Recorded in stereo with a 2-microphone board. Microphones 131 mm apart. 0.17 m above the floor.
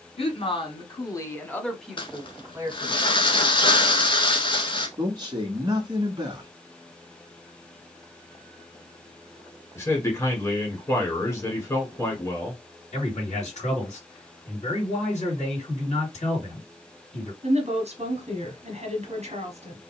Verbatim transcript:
Gutmann, Mikuli, and other pupils declared for this. Don't say nothing about it. He said to kindly inquirers that he felt quite well. Everybody has troubles, and very wise are they who do not tell them, either. Then the boat swung clear and headed toward Charleston.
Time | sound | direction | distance
0.2 | a woman speaking | 45° left (ahead or behind) | 1.5 m
2.0 | crumpling | 40° left (ahead or behind) | 1.1 m
5.0 | a man speaking | 35° right (ahead or behind) | 1.8 m
9.8 | a man speaking | 20° left (ahead or behind) | 1.8 m
12.9 | a man speaking | 60° left (ahead or behind) | 3 m
17.4 | a woman speaking | 55° right (ahead or behind) | 1.9 m